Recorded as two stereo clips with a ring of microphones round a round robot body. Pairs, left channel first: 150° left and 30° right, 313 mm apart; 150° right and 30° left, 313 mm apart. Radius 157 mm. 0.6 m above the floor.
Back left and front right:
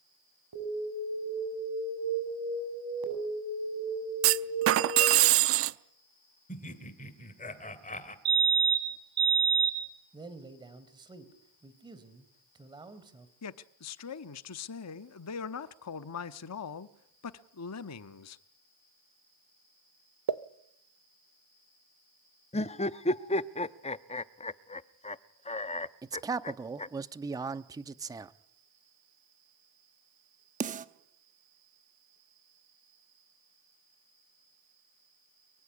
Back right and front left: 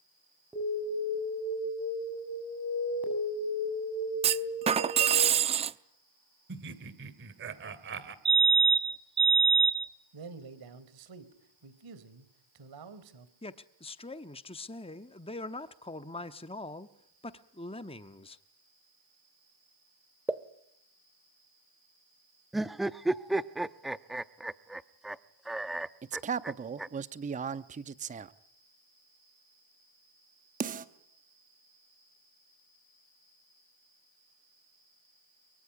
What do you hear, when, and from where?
0.5 s an alarm: 55° right, 8 m
4.2 s a clunk: 30° right, 0.6 m
6.5 s laughter: 85° left, 2.5 m
8.2 s a fire alarm: 30° right, 2 m
10.1 s a man speaking: 45° left, 2.5 m
13.4 s a man speaking: 145° left, 0.8 m
20.3 s a pop: 55° right, 0.9 m
22.5 s laughter: 120° left, 0.6 m
26.0 s a man speaking: 30° left, 0.6 m
30.6 s a snare drum: straight ahead, 1.0 m